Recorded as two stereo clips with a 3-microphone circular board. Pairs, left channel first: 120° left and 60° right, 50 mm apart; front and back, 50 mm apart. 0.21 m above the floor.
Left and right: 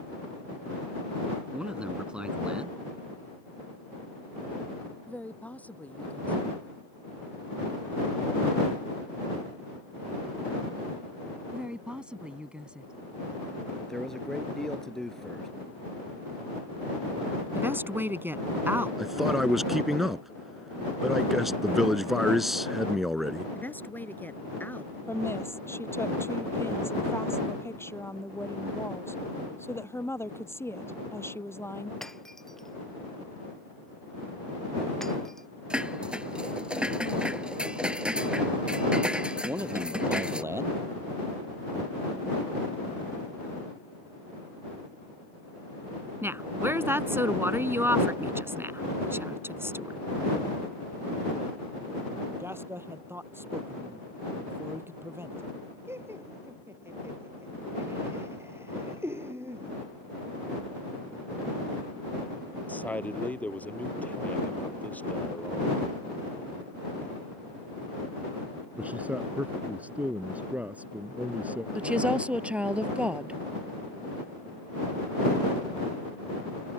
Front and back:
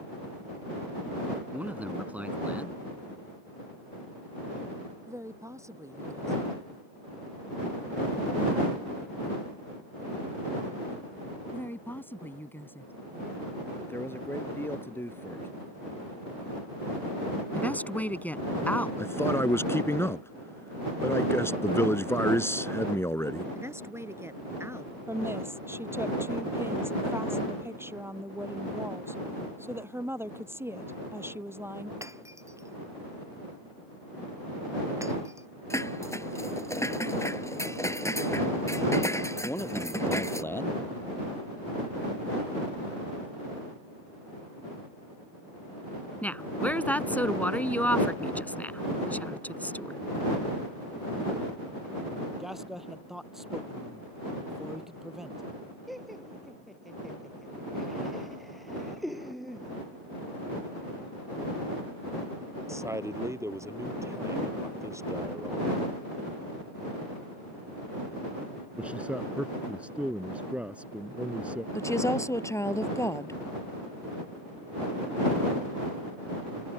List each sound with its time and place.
1.5 s a man speaking: 125° right
5.1 s a woman speaking: 175° left
11.5 s a woman speaking: straight ahead
13.8 s a man speaking: 40° left
17.6 s a woman speaking: 45° right
19.0 s a man speaking: 20° left
23.6 s a woman speaking: 165° left
25.1 s a woman speaking: 145° left
32.0 s breaking glass: 160° right
35.7 s dishes clattering: 5° left
39.4 s a man speaking: 35° right
46.2 s a woman speaking: 50° right
52.4 s a man speaking: 95° right
55.9 s laughter: 90° right
62.7 s a man speaking: 175° left
68.8 s a man speaking: 115° right
71.8 s a woman speaking: straight ahead